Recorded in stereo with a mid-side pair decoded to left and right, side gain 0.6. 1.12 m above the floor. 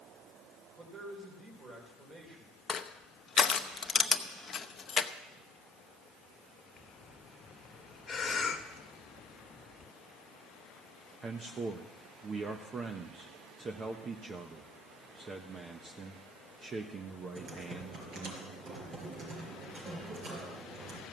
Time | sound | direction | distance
0.8 | a man speaking | 35° right | 4 m
2.7 | crushing | 35° left | 0.8 m
6.8 | breathing | 30° left | 1.4 m
11.2 | a man speaking | 35° right | 1.0 m
17.4 | typing on a keyboard | 50° right | 5 m